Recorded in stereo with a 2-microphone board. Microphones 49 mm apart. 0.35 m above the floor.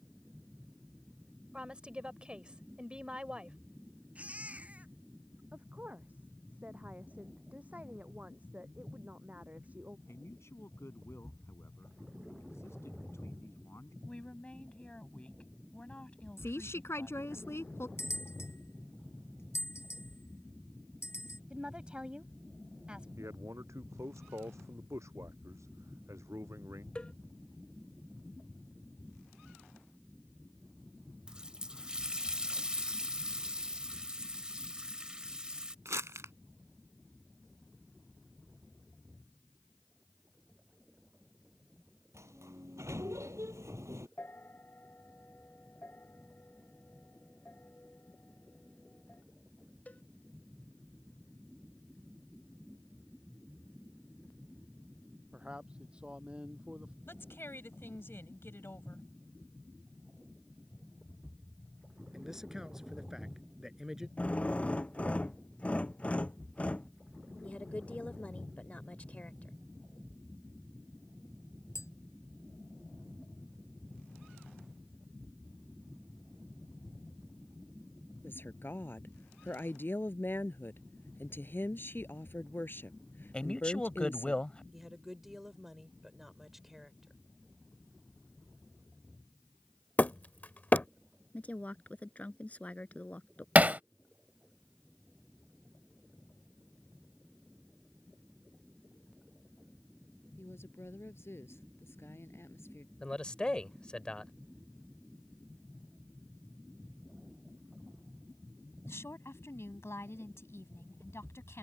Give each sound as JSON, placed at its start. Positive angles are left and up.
{"t": 1.5, "sound": "a woman speaking", "side_deg": -20}
{"t": 4.2, "sound": "a baby crying", "side_deg": -30}
{"t": 5.5, "sound": "a woman speaking", "side_deg": -30}
{"t": 10.1, "sound": "a man speaking", "side_deg": 70}
{"t": 14.1, "sound": "a woman speaking", "side_deg": 25}
{"t": 16.4, "sound": "a woman speaking", "side_deg": 60}
{"t": 18.0, "sound": "a bell", "side_deg": 65}
{"t": 21.5, "sound": "a woman speaking", "side_deg": -20}
{"t": 23.2, "sound": "a man speaking", "side_deg": -85}
{"t": 26.9, "sound": "a cowbell", "side_deg": 20}
{"t": 31.3, "sound": "a running tap", "side_deg": -20}
{"t": 35.9, "sound": "crumpling", "side_deg": -80}
{"t": 42.1, "sound": "a sliding door", "side_deg": -80}
{"t": 44.2, "sound": "a bell", "side_deg": 40}
{"t": 49.9, "sound": "a cowbell", "side_deg": 30}
{"t": 55.3, "sound": "a man speaking", "side_deg": -20}
{"t": 57.1, "sound": "a woman speaking", "side_deg": 55}
{"t": 62.1, "sound": "a man speaking", "side_deg": -10}
{"t": 64.2, "sound": "a drill", "side_deg": 25}
{"t": 67.4, "sound": "a woman speaking", "side_deg": 30}
{"t": 71.8, "sound": "tapping", "side_deg": 85}
{"t": 78.2, "sound": "a woman speaking", "side_deg": 45}
{"t": 83.3, "sound": "a man speaking", "side_deg": 20}
{"t": 84.7, "sound": "a woman speaking", "side_deg": -5}
{"t": 90.0, "sound": "hammering", "side_deg": 35}
{"t": 91.3, "sound": "a woman speaking", "side_deg": 30}
{"t": 93.5, "sound": "hammering", "side_deg": -35}
{"t": 100.4, "sound": "a woman speaking", "side_deg": 60}
{"t": 103.0, "sound": "a man speaking", "side_deg": 20}
{"t": 108.9, "sound": "a woman speaking", "side_deg": 65}